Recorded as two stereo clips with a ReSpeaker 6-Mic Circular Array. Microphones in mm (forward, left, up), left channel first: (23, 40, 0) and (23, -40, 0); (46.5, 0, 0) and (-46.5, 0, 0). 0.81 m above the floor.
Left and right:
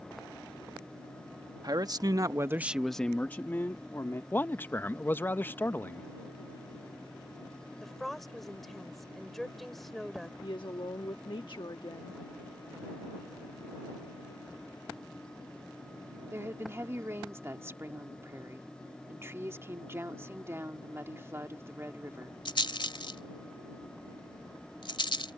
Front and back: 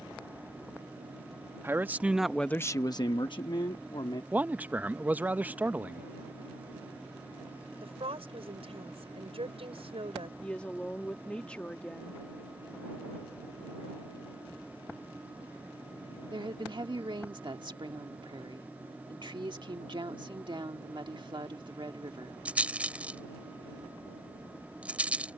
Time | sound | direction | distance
1.6 | a man speaking | 115° right | ?
4.3 | a man speaking | 125° left | ?
7.8 | a woman speaking | straight behind | ?
10.4 | a woman speaking | 75° left | ?
16.3 | a woman speaking | 145° right | ?
22.4 | a rattle | 105° left | ?